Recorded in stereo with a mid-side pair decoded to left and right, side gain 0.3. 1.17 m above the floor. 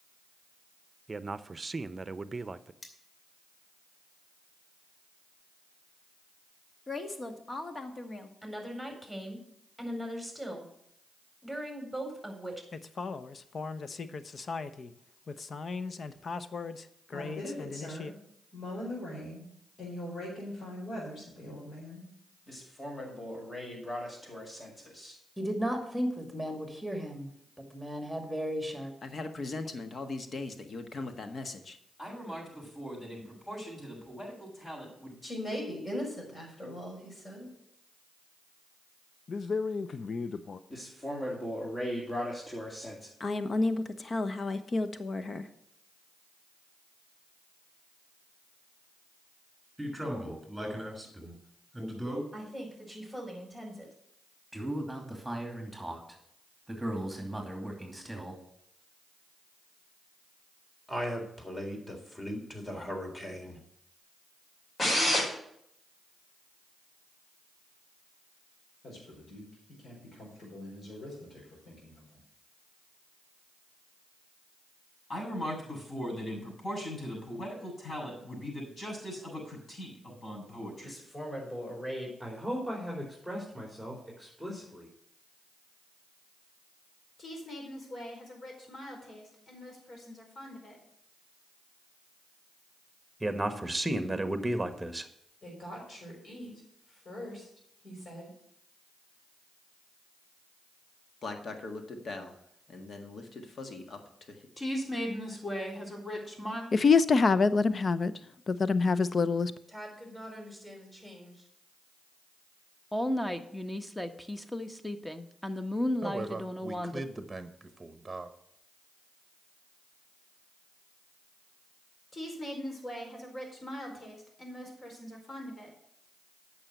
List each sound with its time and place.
1.1 s a man speaking: 35° right, 0.7 m
2.8 s cutlery clinking: 35° left, 2.5 m
6.9 s a woman speaking: 40° left, 1.9 m
8.4 s a woman speaking: straight ahead, 4.5 m
12.7 s a man speaking: 55° left, 0.9 m
17.1 s a woman speaking: 60° left, 4.5 m
22.5 s a man speaking: 30° left, 6.5 m
25.4 s a woman speaking: 5° right, 2.5 m
29.0 s a man speaking: 55° left, 1.5 m
32.0 s a man speaking: 35° left, 7.5 m
35.2 s a woman speaking: 40° left, 6 m
39.3 s a man speaking: 60° left, 0.5 m
40.7 s a man speaking: 30° left, 3 m
43.2 s a woman speaking: 50° left, 1.1 m
49.8 s a man speaking: 5° right, 5.5 m
52.3 s a woman speaking: 10° left, 5.5 m
54.5 s a man speaking: 10° right, 2.5 m
60.9 s a man speaking: 25° left, 3.5 m
64.8 s a drill: 45° left, 6 m
68.8 s a man speaking: 60° left, 5 m
75.1 s a man speaking: 45° left, 7 m
80.8 s a man speaking: 20° left, 5 m
82.2 s a man speaking: 5° left, 3.5 m
87.2 s a woman speaking: 55° left, 4.5 m
93.2 s a man speaking: 10° right, 1.5 m
95.4 s a woman speaking: 55° left, 6 m
101.2 s a man speaking: 60° left, 1.9 m
104.6 s a woman speaking: 35° left, 4 m
106.7 s a woman speaking: 50° left, 0.7 m
109.7 s a woman speaking: 15° left, 6 m
112.9 s a woman speaking: 10° left, 1.2 m
116.0 s a man speaking: 25° right, 1.1 m
122.1 s a woman speaking: 40° left, 4.5 m